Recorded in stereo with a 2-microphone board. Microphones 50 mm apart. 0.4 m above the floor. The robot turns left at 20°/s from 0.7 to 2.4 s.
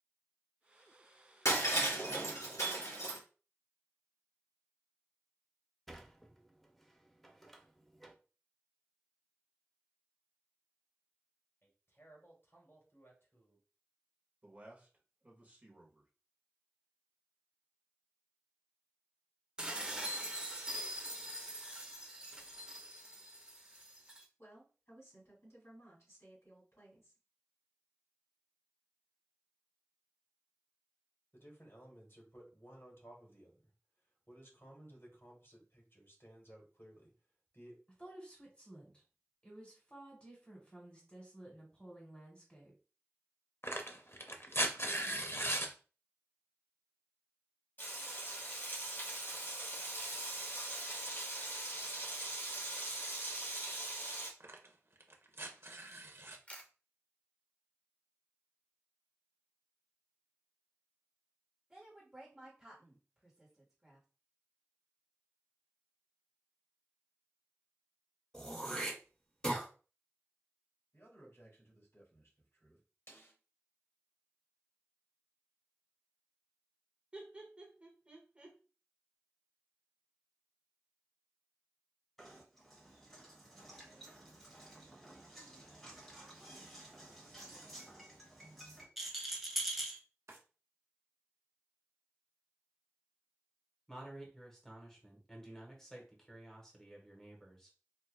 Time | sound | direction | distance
1.4 | breaking glass | 80° left | 3 m
5.9 | a sliding door | 5° left (ahead or behind) | 0.5 m
11.6 | a man speaking | 55° left (ahead or behind) | 2 m
14.4 | a man speaking | 30° right (ahead or behind) | 0.9 m
19.6 | dishes clattering | 15° right (ahead or behind) | 0.7 m
24.4 | a woman speaking | 60° left (ahead or behind) | 2.5 m
31.3 | a man speaking | 50° left (ahead or behind) | 1.4 m
37.9 | a woman speaking | 20° left (ahead or behind) | 1.2 m
43.6 | tearing paper | 50° left (ahead or behind) | 0.5 m
47.8 | frying | 40° left (ahead or behind) | 2.5 m
54.4 | tearing paper | 50° right (ahead or behind) | 0.5 m
56.5 | a camera shutter | 30° left (ahead or behind) | 0.9 m
61.7 | a woman speaking | 10° right (ahead or behind) | 1.2 m
68.3 | throat clearing | 15° left (ahead or behind) | 1.6 m
70.9 | a man speaking | 50° left (ahead or behind) | 2.5 m
73.1 | a snare drum | 50° left (ahead or behind) | 0.9 m
77.1 | laughter | 25° right (ahead or behind) | 0.9 m
82.2 | knocking | 5° left (ahead or behind) | 1.7 m
89.0 | a rattle | 5° right (ahead or behind) | 0.8 m
90.3 | a drawer | 65° right (ahead or behind) | 1.0 m
93.9 | a man speaking | 10° left (ahead or behind) | 1.1 m